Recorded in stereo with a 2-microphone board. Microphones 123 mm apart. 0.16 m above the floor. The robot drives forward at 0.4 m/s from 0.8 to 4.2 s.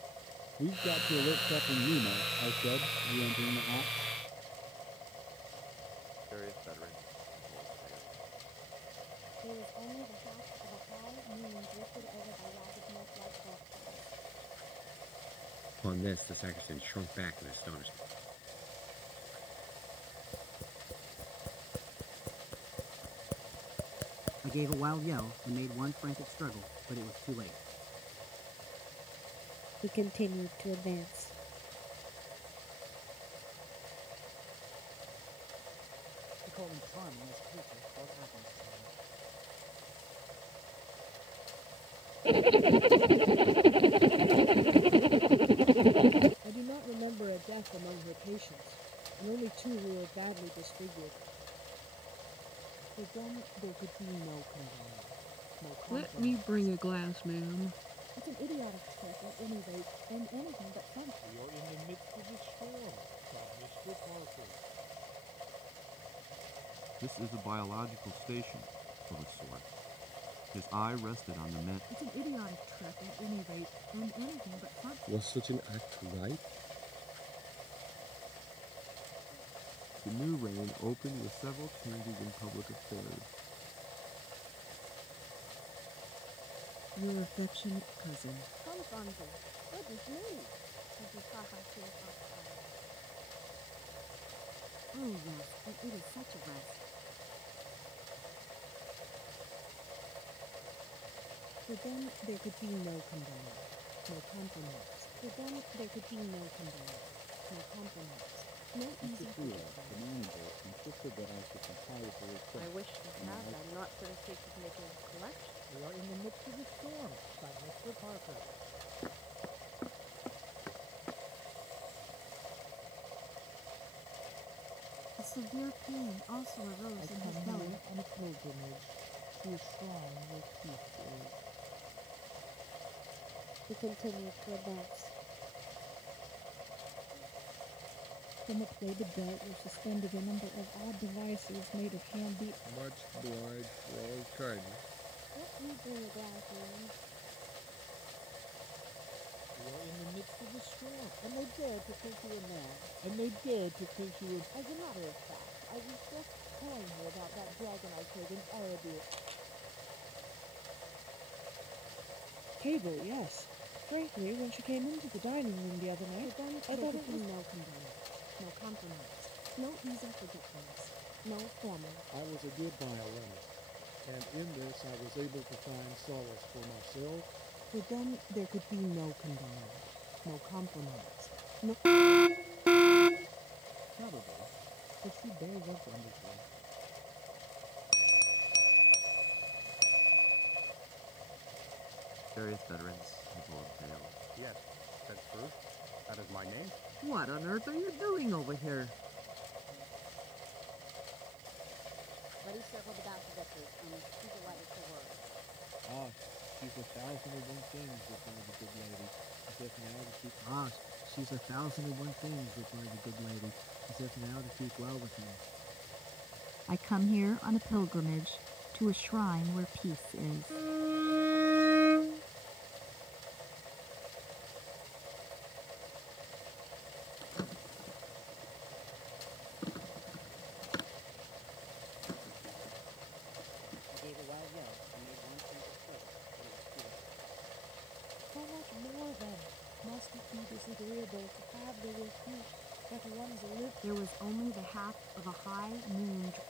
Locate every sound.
0.6 s a man speaking: 70° left (ahead or behind); by 4.1 s 75° left (ahead or behind)
6.3 s a man speaking: 10° right (ahead or behind)
9.4 s a woman speaking: 35° left (ahead or behind)
15.8 s a man speaking: 15° left (ahead or behind)
20.3 s tapping: 20° left (ahead or behind)
24.4 s a man speaking: 25° right (ahead or behind)
29.8 s a woman speaking: 65° left (ahead or behind)
36.5 s a man speaking: 40° right (ahead or behind)
42.2 s a zipper: 50° right (ahead or behind)
46.4 s a woman speaking: 50° right (ahead or behind)
53.0 s a woman speaking: 55° left (ahead or behind)
55.9 s a woman speaking: 10° left (ahead or behind)
58.2 s a woman speaking: 80° right
61.2 s a man speaking: 80° right
67.0 s a man speaking: 20° right (ahead or behind)
71.9 s a woman speaking: 35° right (ahead or behind)
75.1 s a man speaking: 40° right (ahead or behind)
80.0 s a man speaking: 25° left (ahead or behind)
87.0 s a woman speaking: 55° left (ahead or behind)
88.6 s a woman speaking: 15° left (ahead or behind)
94.9 s a woman speaking: 40° right (ahead or behind)
101.7 s a woman speaking: 55° left (ahead or behind)
105.2 s a woman speaking: 60° right (ahead or behind)
109.0 s a man speaking: 55° left (ahead or behind)
112.6 s a woman speaking: centre (ahead or behind)
115.7 s a man speaking: 20° right (ahead or behind)
119.0 s footsteps: 20° left (ahead or behind); by 121.2 s 10° left (ahead or behind)
125.2 s a woman speaking: 30° left (ahead or behind)
127.0 s a woman speaking: 75° right (ahead or behind)
133.7 s a woman speaking: 5° right (ahead or behind)
138.5 s a woman speaking: 60° left (ahead or behind)
142.7 s a man speaking: 5° left (ahead or behind)
145.3 s a woman speaking: 45° right (ahead or behind)
149.6 s a man speaking: 50° left (ahead or behind)
151.2 s a man speaking: 60° left (ahead or behind)
153.0 s a man speaking: 65° right (ahead or behind)
154.5 s a woman speaking: 50° right (ahead or behind)
159.1 s a camera shutter: 50° right (ahead or behind)
162.6 s a woman speaking: 60° right (ahead or behind)
166.2 s a woman speaking: 55° right (ahead or behind)
172.1 s a man speaking: 35° right (ahead or behind)
177.7 s a woman speaking: 20° right (ahead or behind)
181.8 s an alarm: 10° right (ahead or behind)
184.0 s a man speaking: 60° right (ahead or behind)
187.9 s a bell: 35° left (ahead or behind)
192.4 s a man speaking: 25° left (ahead or behind)
194.4 s a man speaking: 35° right (ahead or behind)
197.0 s a woman speaking: 25° right (ahead or behind)
202.4 s a woman speaking: 35° right (ahead or behind)
205.8 s a man speaking: 15° left (ahead or behind)
210.4 s a man speaking: 35° right (ahead or behind)
216.7 s a woman speaking: 15° right (ahead or behind)
220.5 s a violin: 20° right (ahead or behind)
227.2 s a drawer: 35° left (ahead or behind)
233.9 s a man speaking: 75° right (ahead or behind)
238.3 s a woman speaking: 20° right (ahead or behind)
243.8 s a woman speaking: 15° right (ahead or behind)